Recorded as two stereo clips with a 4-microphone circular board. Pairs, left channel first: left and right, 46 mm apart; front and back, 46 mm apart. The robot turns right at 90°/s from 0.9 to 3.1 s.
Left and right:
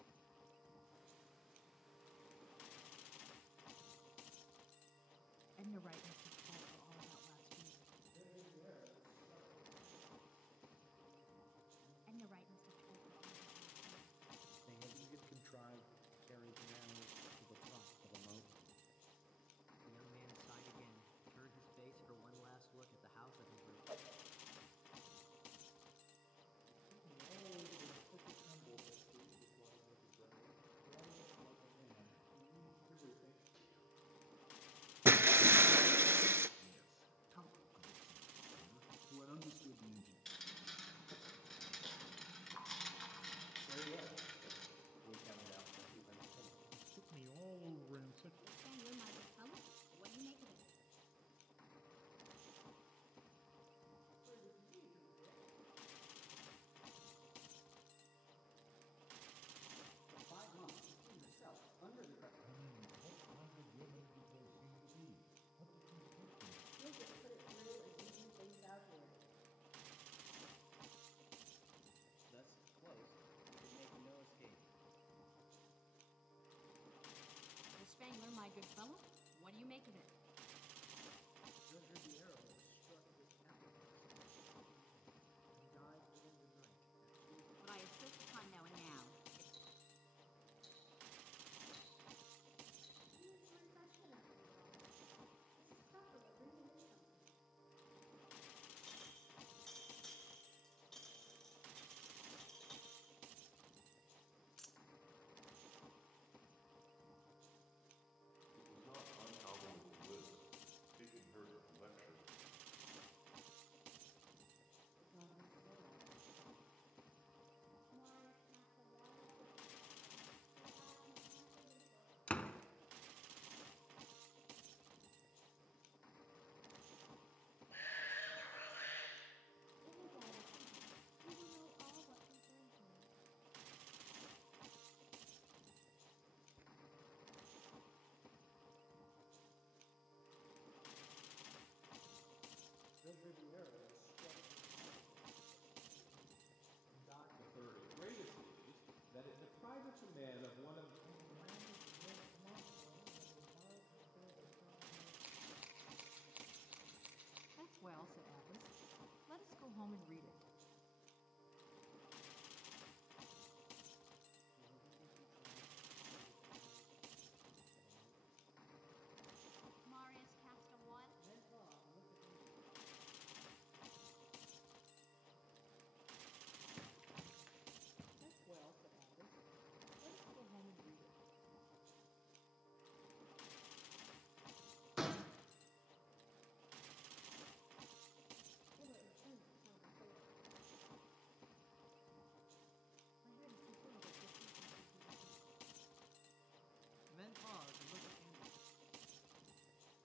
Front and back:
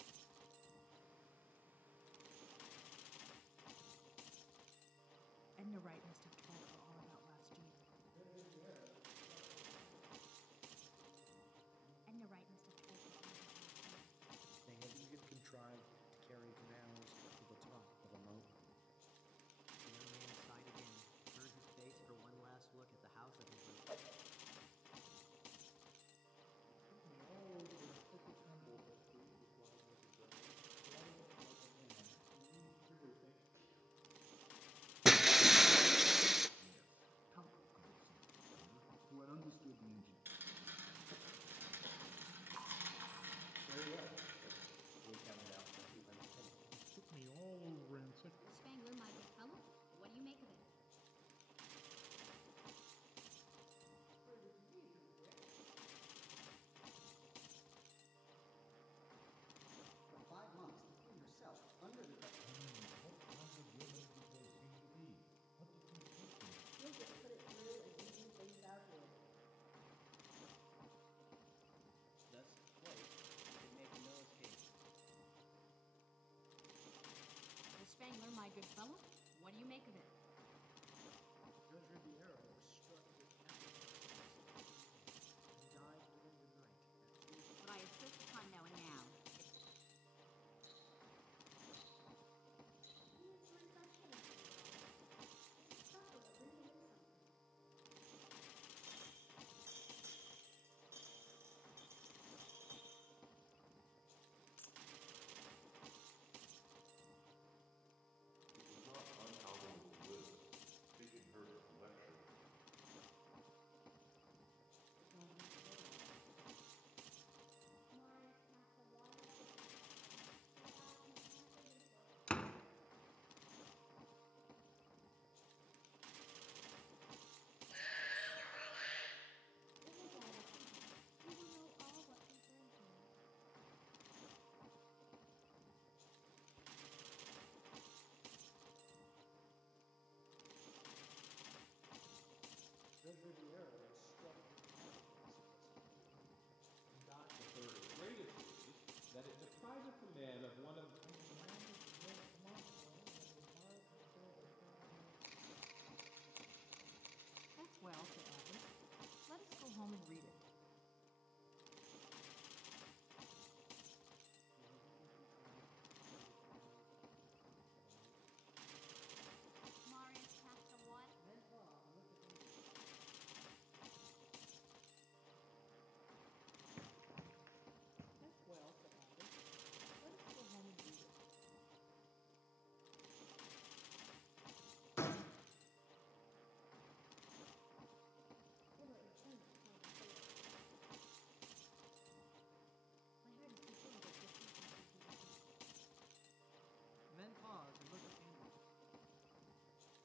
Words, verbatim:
And the rightness of Tulsa, all about last week. And the rightness of Tulsa. They have even contrived to carry the nails to the top of a mountain. The young man sighed again, turned his face for one last look at the house of his roof. All over such a tremble that Kate was lying like a grave, crying like a man, meaning everything. Yes, Talbot Goldson, Reporter, who had understood the engine. Very well. He had counted out for a few hundred pennies. It took me all over in such... The Spangler might get tunnel? What do you make of it? For five months, you yourself, under the pressure... And what kind of women did they seem to be? What did you think them? You'll just put it through as you do things out here. Thus, close, he could make no escape. The Spangler, my good fellow, what do you make of it? Judge Ribeiro was struck with apoplexy yesterday evening and died during the night at two... What I insist upon knowing now is... He needs refreshment after the ride. Missus Crocker will bring him in something. It was not on Albert's list, taking her to the lecture. It's on his why, Mister Morris has the water purified without any hazardous work. It was out of time. You will know all what concerns me. Judge Ribeiro was struck with apoplexy yesterday evening and died. The third greatest is that it depriveth a man of one of... And the grandest and greatest amongst them that the wife has said that God has... That's well, said Athos. Let us go home and read it. They had even contrived to carry the canals to the top of a mountain. Marius casts a what? Ventoise, and look at these. That's well, said Athos. Let us go home and read it. Henry, turn the sound of sailors. My heart is too full to just eat something from the top. Ventoise, and look at Andrews.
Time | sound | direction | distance
5.6 | a woman speaking | 115° left | 1.1 m
8.1 | a man speaking | 165° right | 10 m
12.1 | a woman speaking | 125° right | 1.1 m
14.7 | a man speaking | 100° left | 2.5 m
19.9 | a man speaking | 120° left | 1.5 m
23.9 | a whoosh | 100° right | 3 m
26.7 | a man speaking | 125° left | 5.5 m
33.5 | whispering | 175° left | 5.5 m
35.0 | breaking glass | 100° right | 0.6 m
36.6 | a man speaking | 175° right | 1.9 m
40.2 | dripping | 170° left | 2.5 m
43.7 | a man speaking | 85° left | 8.5 m
46.7 | a man speaking | 50° right | 1.2 m
48.4 | a woman speaking | 100° right | 1.5 m
54.2 | a woman speaking | 120° left | 7 m
60.1 | a man speaking | 85° left | 7 m
62.4 | a man speaking | 70° right | 3 m
66.8 | a woman speaking | 115° left | 6.5 m
72.3 | a man speaking | 125° left | 2.5 m
77.8 | a woman speaking | 130° right | 1.2 m
81.7 | a man speaking | 105° left | 2.5 m
87.6 | a woman speaking | 40° left | 1.6 m
89.5 | ticking | 175° left | 8.5 m
93.1 | a woman speaking | 140° right | 9 m
98.8 | a clink | 170° left | 4.5 m
104.6 | a dropped coin | 10° left | 0.7 m
108.6 | a man speaking | 150° left | 9 m
115.0 | a woman speaking | straight behind | 6.5 m
117.9 | a woman speaking | 135° right | 4 m
122.3 | a door slam | 50° left | 0.8 m
127.7 | a shout | 65° left | 3 m
129.8 | a woman speaking | 145° right | 6 m
131.2 | a woman speaking | 50° left | 1.1 m
136.5 | tearing paper | 45° right | 0.7 m
143.0 | a man speaking | 85° left | 7 m
147.4 | a man speaking | 85° left | 4 m
151.0 | a man speaking | 120° right | 7 m
155.2 | scissors | 145° right | 4 m
157.6 | a woman speaking | 65° left | 1.2 m
164.6 | a man speaking | 170° right | 1.7 m
169.8 | a woman speaking | 160° right | 1.1 m
171.2 | a man speaking | 125° left | 3.5 m
176.8 | running footsteps | 165° right | 0.9 m
178.2 | a woman speaking | 145° right | 3 m
185.0 | a gunshot | 10° right | 1.1 m
188.8 | a woman speaking | 175° left | 3.5 m
193.2 | a woman speaking | 105° right | 3.5 m
197.1 | a man speaking | 160° right | 1.2 m